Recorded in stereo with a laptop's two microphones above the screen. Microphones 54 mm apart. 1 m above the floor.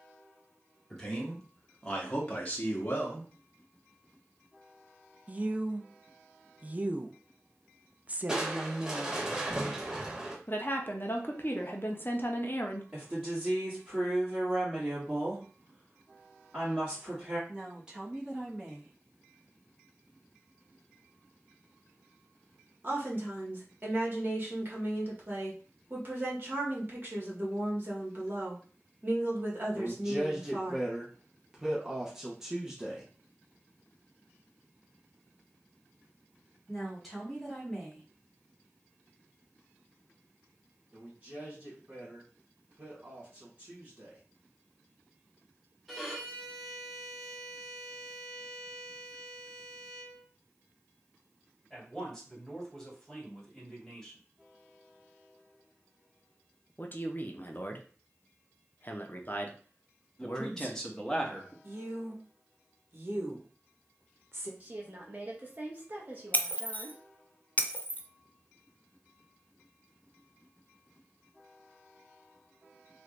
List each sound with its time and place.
0.9 s a man speaking: 5° left (ahead or behind), 1.5 m; by 3.3 s 35° left (ahead or behind), 0.9 m
5.3 s a woman speaking: 30° right (ahead or behind), 0.5 m
8.3 s crushing: 15° right (ahead or behind), 0.6 m
10.5 s a woman speaking: 45° left (ahead or behind), 0.7 m
12.9 s a woman speaking: 15° right (ahead or behind), 2 m
17.5 s a woman speaking: 15° right (ahead or behind), 1.5 m
22.8 s a woman speaking: 40° right (ahead or behind), 1.8 m
29.8 s a man speaking: 10° right (ahead or behind), 0.8 m
36.7 s a woman speaking: centre (ahead or behind), 2.5 m
40.9 s a man speaking: 35° right (ahead or behind), 1.8 m
45.9 s a violin: 5° right (ahead or behind), 1.3 m
51.7 s a man speaking: centre (ahead or behind), 2.5 m
56.8 s a man speaking: 35° left (ahead or behind), 0.6 m
60.2 s a man speaking: 10° left (ahead or behind), 1.2 m
61.6 s a woman speaking: 50° right (ahead or behind), 0.9 m
64.6 s a woman speaking: 35° right (ahead or behind), 1.0 m
66.3 s breaking glass: 35° left (ahead or behind), 0.5 m